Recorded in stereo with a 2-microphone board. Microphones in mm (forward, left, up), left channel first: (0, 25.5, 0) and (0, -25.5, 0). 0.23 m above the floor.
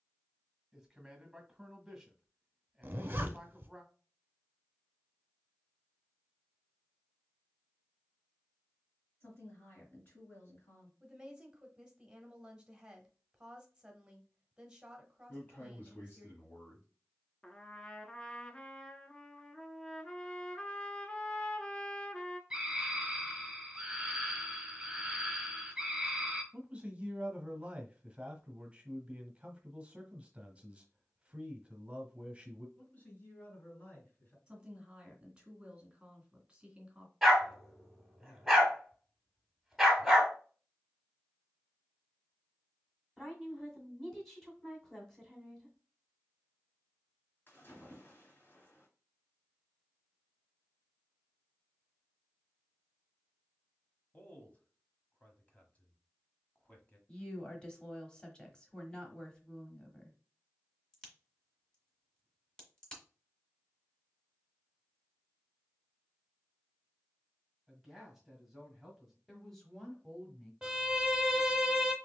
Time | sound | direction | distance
0.7 | a man speaking | centre (ahead or behind) | 1.8 m
2.8 | a zipper | 40° right (ahead or behind) | 0.8 m
9.2 | a woman speaking | 35° left (ahead or behind) | 2.5 m
11.0 | a woman speaking | 15° right (ahead or behind) | 1.1 m
15.3 | a man speaking | 35° left (ahead or behind) | 1.3 m
17.4 | a trumpet | 20° left (ahead or behind) | 0.6 m
22.5 | a scream | 10° right (ahead or behind) | 1.6 m
26.5 | a man speaking | 25° right (ahead or behind) | 1.1 m
32.8 | a man speaking | 35° left (ahead or behind) | 3 m
34.5 | a woman speaking | 15° right (ahead or behind) | 1.8 m
37.2 | a dog barking | centre (ahead or behind) | 1.6 m
43.2 | a woman speaking | 5° left (ahead or behind) | 2 m
47.5 | a splash | 45° left (ahead or behind) | 2.5 m
54.1 | a man speaking | 30° left (ahead or behind) | 1.2 m
57.1 | a woman speaking | 15° left (ahead or behind) | 1.1 m
60.9 | a crack | 15° left (ahead or behind) | 1.6 m
67.7 | a man speaking | 5° right (ahead or behind) | 1.7 m
69.3 | a woman speaking | 5° left (ahead or behind) | 1.0 m
70.6 | a violin | 15° right (ahead or behind) | 0.5 m